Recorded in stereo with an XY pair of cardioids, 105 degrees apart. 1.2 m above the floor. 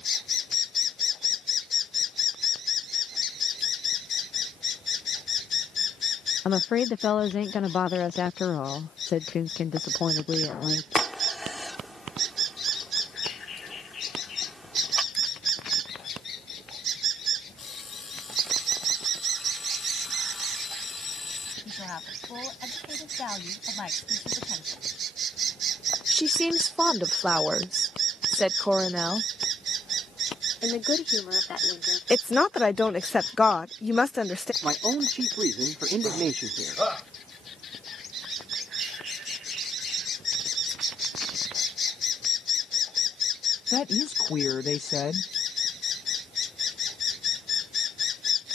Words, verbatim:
I'm afraid the fellows ain't gonna bother us after all, said Coonskin disappointedly at length. You shall have the full educated value of my exclusive attention. She seems fond of flowers, said Coronel. In the good humor of that winter. It's not that I don't accept God. You must understand. My own chief reason for indignation here. Ah. That is queer, they said.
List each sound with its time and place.
6.5 s a woman speaking: 55° left
10.9 s a crack: 10° left
17.6 s an alarm clock: 40° left
21.6 s a woman speaking: 45° left
26.1 s a woman speaking: straight ahead
30.6 s a woman speaking: 55° left
32.1 s a woman speaking: 25° left
34.6 s a man speaking: 45° right
36.8 s a shout: 10° left
43.7 s a woman speaking: 55° left